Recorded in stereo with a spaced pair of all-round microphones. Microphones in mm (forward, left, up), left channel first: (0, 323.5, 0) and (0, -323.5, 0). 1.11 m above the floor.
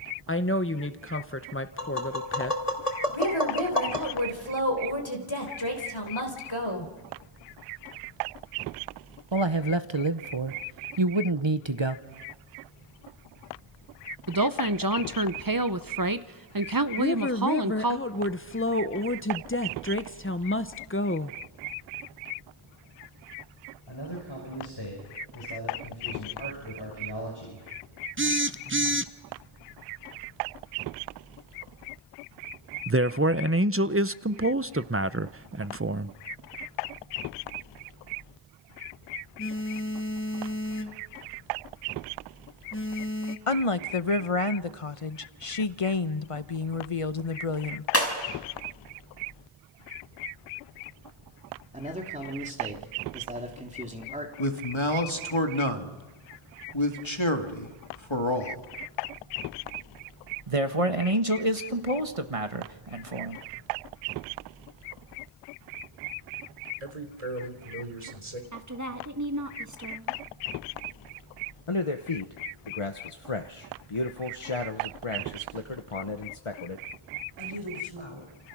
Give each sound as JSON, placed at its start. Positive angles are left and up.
{"t": 0.3, "sound": "a woman speaking", "side_deg": 20, "distance_m": 1.0}
{"t": 1.8, "sound": "tapping", "side_deg": 90, "distance_m": 3.5}
{"t": 3.1, "sound": "a woman speaking", "side_deg": 45, "distance_m": 3.5}
{"t": 9.3, "sound": "a man speaking", "side_deg": -45, "distance_m": 0.8}
{"t": 14.3, "sound": "a woman speaking", "side_deg": -35, "distance_m": 0.9}
{"t": 17.0, "sound": "a woman speaking", "side_deg": 20, "distance_m": 0.7}
{"t": 23.9, "sound": "a man speaking", "side_deg": 40, "distance_m": 6.0}
{"t": 28.2, "sound": "a phone buzzing", "side_deg": -20, "distance_m": 0.6}
{"t": 32.9, "sound": "a man speaking", "side_deg": -25, "distance_m": 0.5}
{"t": 39.4, "sound": "a phone buzzing", "side_deg": 20, "distance_m": 1.0}
{"t": 43.5, "sound": "a woman speaking", "side_deg": 60, "distance_m": 0.9}
{"t": 47.9, "sound": "breaking glass", "side_deg": 25, "distance_m": 4.5}
{"t": 51.7, "sound": "a man speaking", "side_deg": -10, "distance_m": 3.5}
{"t": 54.4, "sound": "a man speaking", "side_deg": 50, "distance_m": 2.0}
{"t": 60.5, "sound": "a man speaking", "side_deg": -60, "distance_m": 1.6}
{"t": 66.8, "sound": "a man speaking", "side_deg": -75, "distance_m": 3.5}
{"t": 68.5, "sound": "a woman speaking", "side_deg": -30, "distance_m": 1.6}
{"t": 71.7, "sound": "a man speaking", "side_deg": 55, "distance_m": 1.1}
{"t": 77.4, "sound": "a woman speaking", "side_deg": -45, "distance_m": 5.5}